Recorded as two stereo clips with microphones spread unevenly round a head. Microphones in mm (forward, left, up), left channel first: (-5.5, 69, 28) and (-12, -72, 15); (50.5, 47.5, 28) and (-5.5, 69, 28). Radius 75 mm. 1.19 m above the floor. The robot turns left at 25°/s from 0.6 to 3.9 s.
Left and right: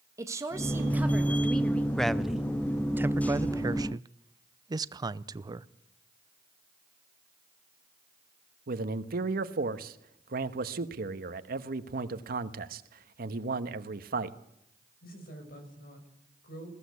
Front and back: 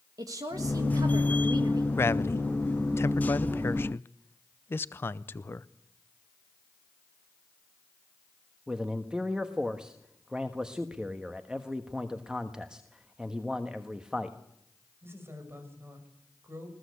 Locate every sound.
0.2 s a woman speaking: 160° right, 1.5 m; by 1.9 s 165° left, 1.5 m
2.0 s a man speaking: 5° right, 0.6 m; by 5.7 s 50° right, 0.6 m
8.7 s a man speaking: 120° right, 1.2 m
15.0 s a woman speaking: 110° left, 6 m